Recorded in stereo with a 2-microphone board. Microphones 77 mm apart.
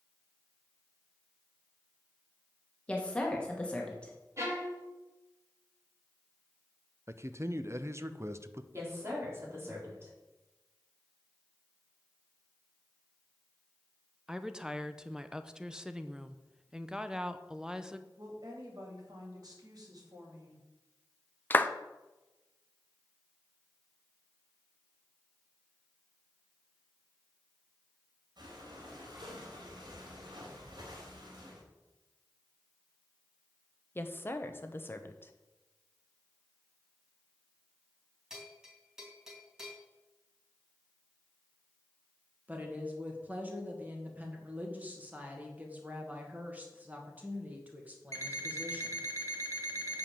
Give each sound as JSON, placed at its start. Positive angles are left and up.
{"t": 2.9, "sound": "a woman speaking", "side_deg": 15, "distance_m": 1.9}
{"t": 4.4, "sound": "a violin", "side_deg": -40, "distance_m": 2.5}
{"t": 7.1, "sound": "a man speaking", "side_deg": -35, "distance_m": 0.6}
{"t": 8.7, "sound": "a woman speaking", "side_deg": -35, "distance_m": 4.0}
{"t": 14.3, "sound": "a woman speaking", "side_deg": -10, "distance_m": 0.6}
{"t": 18.2, "sound": "a woman speaking", "side_deg": -55, "distance_m": 3.0}
{"t": 21.5, "sound": "a clap", "side_deg": 25, "distance_m": 0.6}
{"t": 28.4, "sound": "breathing", "side_deg": -65, "distance_m": 3.0}
{"t": 34.0, "sound": "a woman speaking", "side_deg": 30, "distance_m": 0.9}
{"t": 38.3, "sound": "a bell", "side_deg": -10, "distance_m": 3.0}
{"t": 42.5, "sound": "a woman speaking", "side_deg": -20, "distance_m": 2.0}
{"t": 48.1, "sound": "an alarm clock", "side_deg": 45, "distance_m": 1.3}